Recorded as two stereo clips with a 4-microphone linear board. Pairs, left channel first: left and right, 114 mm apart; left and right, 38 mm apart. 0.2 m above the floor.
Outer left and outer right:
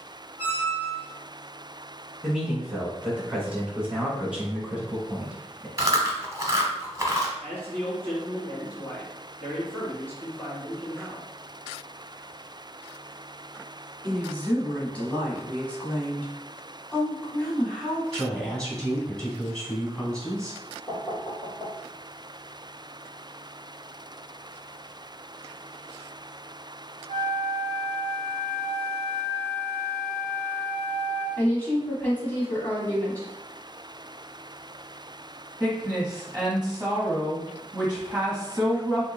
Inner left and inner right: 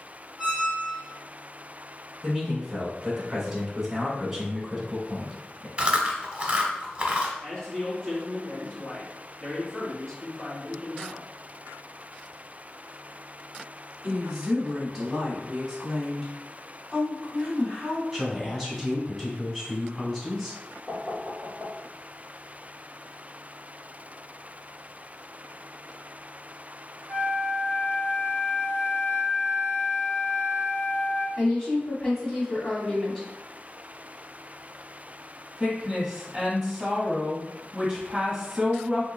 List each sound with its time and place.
0.4 s a squeak: 20° right (ahead or behind), 1.6 m
2.2 s a man speaking: 10° right (ahead or behind), 1.8 m
5.8 s chewing: 30° right (ahead or behind), 0.9 m
7.4 s a man speaking: 15° left (ahead or behind), 1.9 m
14.0 s a woman speaking: 10° left (ahead or behind), 1.3 m
18.1 s a woman speaking: 5° left (ahead or behind), 1.6 m
20.9 s knocking: 25° left (ahead or behind), 2.0 m
27.1 s a flute: 50° left (ahead or behind), 2.0 m
31.4 s a woman speaking: 15° left (ahead or behind), 1.2 m
35.6 s a woman speaking: 10° right (ahead or behind), 1.3 m